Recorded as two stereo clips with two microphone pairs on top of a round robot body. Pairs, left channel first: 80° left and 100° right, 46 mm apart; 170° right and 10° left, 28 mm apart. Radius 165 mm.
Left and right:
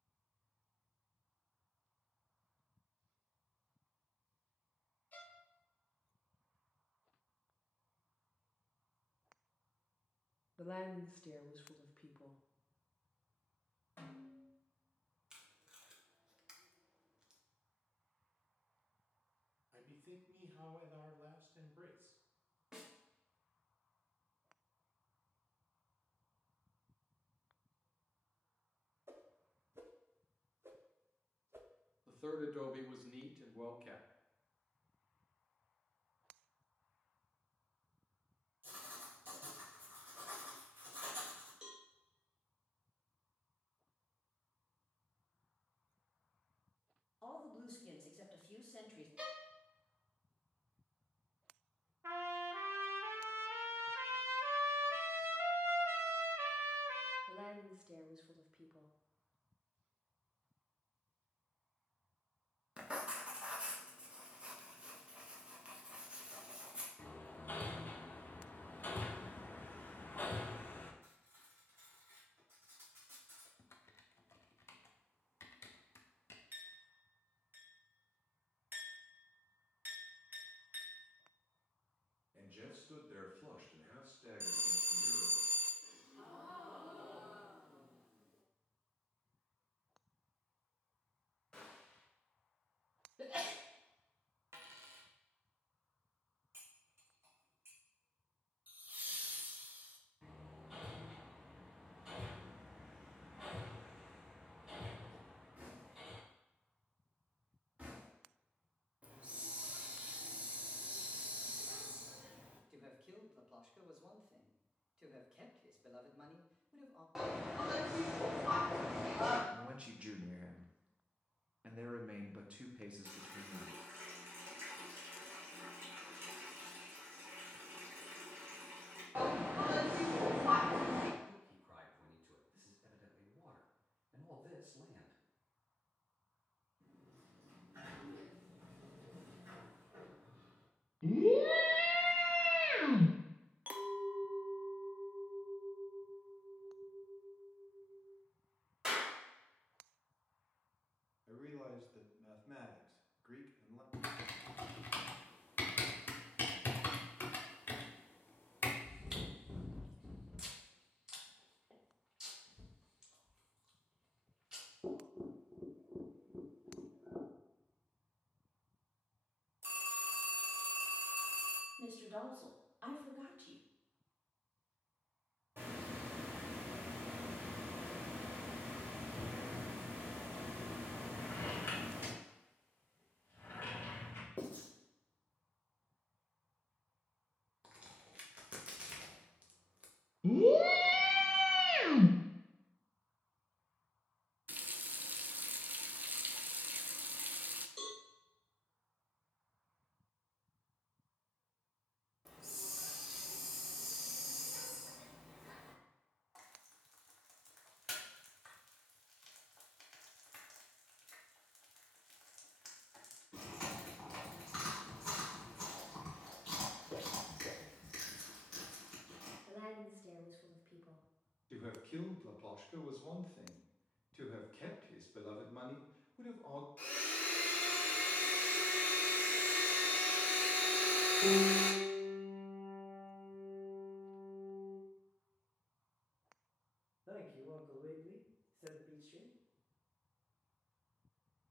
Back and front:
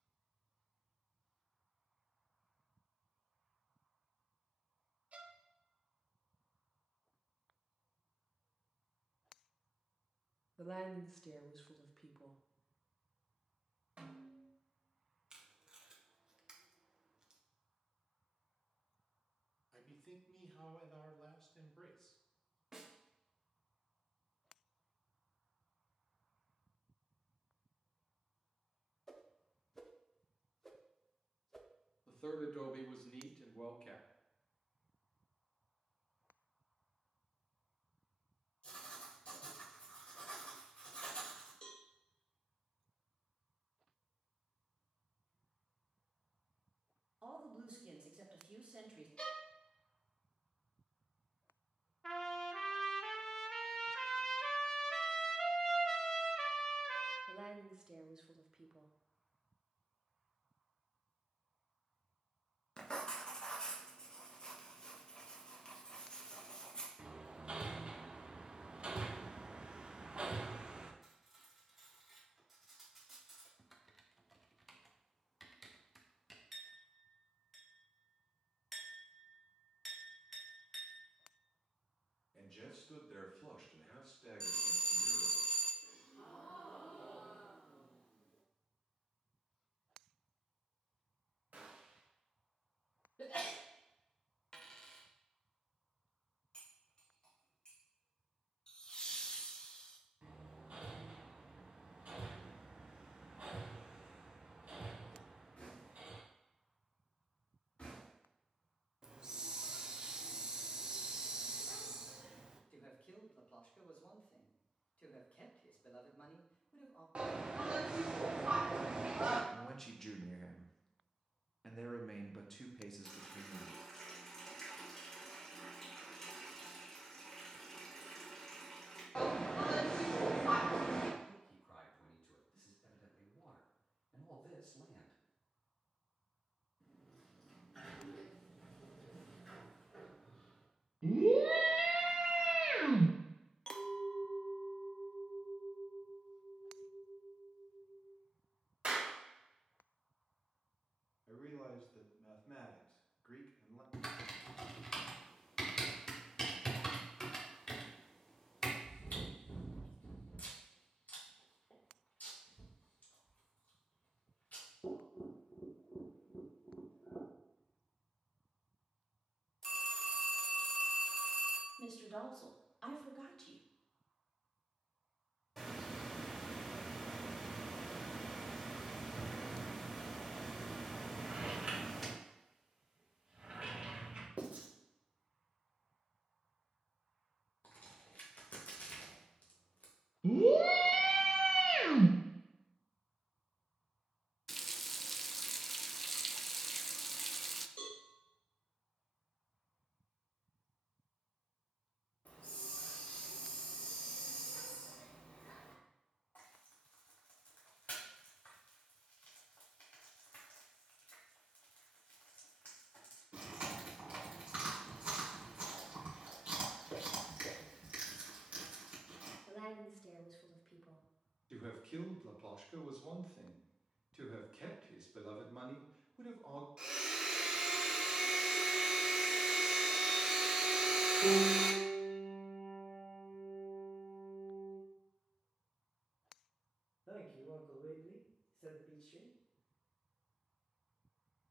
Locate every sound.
5.1 s a violin: 35° left, 0.6 m
10.6 s a woman speaking: 110° left, 1.0 m
14.0 s a snare drum: 40° left, 1.4 m
15.3 s tape being pulled: 35° right, 1.0 m
19.7 s a man speaking: 100° right, 1.3 m
22.7 s a snare drum: 35° right, 1.5 m
29.1 s a whoosh: 90° right, 0.6 m
32.1 s a man speaking: 160° right, 1.3 m
38.6 s writing: 140° right, 2 m
41.6 s a cowbell: 155° right, 1.2 m
47.2 s a woman speaking: 15° left, 1.5 m
49.2 s a violin: 150° right, 1.0 m
52.0 s a trumpet: 95° right, 0.6 m
57.3 s a woman speaking: 35° right, 0.9 m
62.8 s writing: 145° right, 1.1 m
67.0 s hammering: 45° left, 0.7 m
71.0 s cutlery clinking: 75° right, 1.5 m
73.6 s typing on a keyboard: 100° left, 0.5 m
76.5 s a clink: 75° right, 1.3 m
82.3 s a man speaking: 115° right, 1.8 m
84.4 s a bell: 110° right, 0.7 m
85.8 s a gasp: 170° right, 2 m
91.5 s a gunshot: 10° left, 1.0 m
93.2 s a sneeze: 160° right, 1.4 m
94.5 s a dropped coin: 110° right, 0.7 m
96.5 s cutlery clinking: 120° right, 1.5 m
98.7 s laughter: 125° right, 0.9 m
100.2 s hammering: 25° right, 1.0 m
105.6 s knocking: 150° right, 1.8 m
109.0 s a hiss: 45° right, 0.7 m
112.7 s a man speaking: 170° right, 1.6 m
117.2 s a bird: 20° right, 1.1 m
119.5 s a man speaking: 100° right, 0.8 m
123.0 s a running tap: 100° right, 1.6 m
129.2 s a bird: 125° right, 1.5 m
131.2 s a man speaking: 140° right, 2.0 m
136.8 s a sliding door: 100° right, 1.3 m
141.0 s a scream: 30° left, 1.2 m
143.7 s a clink: 125° right, 0.6 m
148.8 s a clap: 25° right, 2.5 m
151.3 s a man speaking: 170° left, 1.5 m
153.9 s typing on a keyboard: 120° left, 0.8 m
158.8 s chewing: 170° right, 1.5 m
164.8 s tapping: 175° right, 0.7 m
169.6 s a phone ringing: 100° right, 1.3 m
171.8 s a woman speaking: 105° right, 1.9 m
175.6 s a hiss: 85° right, 2 m
181.1 s a drawer: 45° left, 1.3 m
184.4 s writing: 30° left, 0.8 m
187.6 s a crack: 160° right, 1.0 m
190.2 s a scream: 140° left, 0.8 m
194.5 s a running tap: 85° right, 0.5 m
197.8 s a cowbell: 170° left, 1.6 m
202.2 s a hiss: 175° left, 0.9 m
206.3 s frying: 175° left, 1.2 m
213.3 s chewing: straight ahead, 1.8 m
219.5 s a woman speaking: 95° right, 1.4 m
221.5 s a man speaking: 35° left, 1.5 m
226.8 s a blender: 45° left, 2 m
231.2 s a piano: 85° right, 1.4 m
237.1 s a man speaking: 130° right, 1.3 m